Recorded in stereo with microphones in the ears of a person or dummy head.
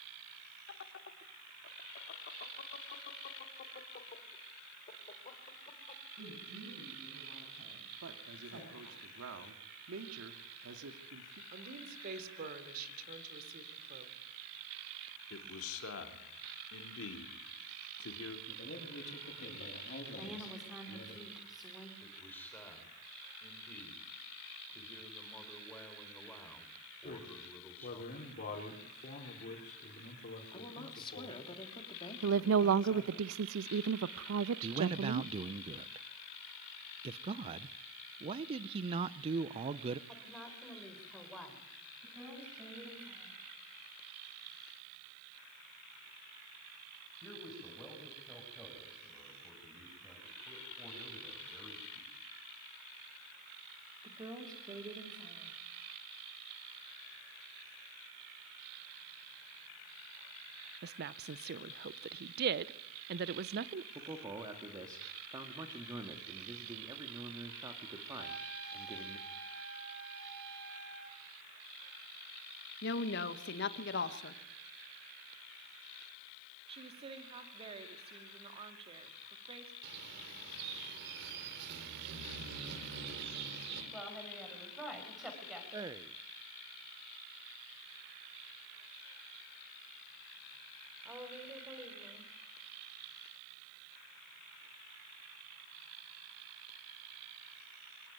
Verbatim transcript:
But as it approached the ground, Major, as if... Inf- Undine's face burned as she turned to receive the cloak. It was sad, indeed, to hear... Diana was on her feet, swaying. It was sad, indeed, to hear the mother wailing aloud for her little son. Whether any body, the form of which is an intellectual I will not swear that I put the bank... To live no longer with the decencies even of a private He went about doing good. If God, why did he not do all good? I cannot release her wife. Here was the wellness of Calcutta, where Portuguese practice put forward a very cheap. The girls waited in silence. Miss Mapp sincerely hoped that he did, and that it was nothing. Popo, after this, found much enjoyment in visiting every millinery shop he could find, and giving... No, no, say nothing at all, sir. She was sitting half buried, it seemed, in the armchair, her face... Well, Henrietta was right, except the gap. Hey. Oh, really believe me.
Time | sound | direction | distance
0.7 | laughter | 70° left (ahead or behind) | 2 m
6.2 | a woman speaking | 75° right (ahead or behind) | 7 m
8.0 | a man speaking | 80° right | 2.0 m
11.5 | a woman speaking | 50° right (ahead or behind) | 3.5 m
15.3 | a man speaking | 80° left | 2.5 m
18.5 | a man speaking | 55° left (ahead or behind) | 9 m
20.2 | a woman speaking | 5° right (ahead or behind) | 4.5 m
22.0 | a man speaking | 10° left (ahead or behind) | 4 m
27.0 | a man speaking | 45° left (ahead or behind) | 4 m
30.5 | a woman speaking | 30° left (ahead or behind) | 3 m
32.2 | a woman speaking | 75° right (ahead or behind) | 0.7 m
34.6 | a man speaking | 30° right (ahead or behind) | 0.5 m
40.1 | a woman speaking | centre (ahead or behind) | 4 m
42.0 | a woman speaking | 10° right (ahead or behind) | 9 m
47.2 | a man speaking | 5° right (ahead or behind) | 7 m
54.0 | a woman speaking | 20° right (ahead or behind) | 3 m
60.8 | a woman speaking | 50° right (ahead or behind) | 0.6 m
64.0 | a man speaking | 20° right (ahead or behind) | 1.8 m
68.2 | a trumpet | 70° right (ahead or behind) | 7 m
72.8 | a woman speaking | 60° left (ahead or behind) | 1.7 m
76.7 | a woman speaking | 30° right (ahead or behind) | 2.5 m
79.8 | a bird | 60° right (ahead or behind) | 4.5 m
83.9 | a woman speaking | 5° right (ahead or behind) | 6.5 m
85.7 | a man speaking | 25° right (ahead or behind) | 0.7 m
91.0 | a woman speaking | 10° right (ahead or behind) | 4 m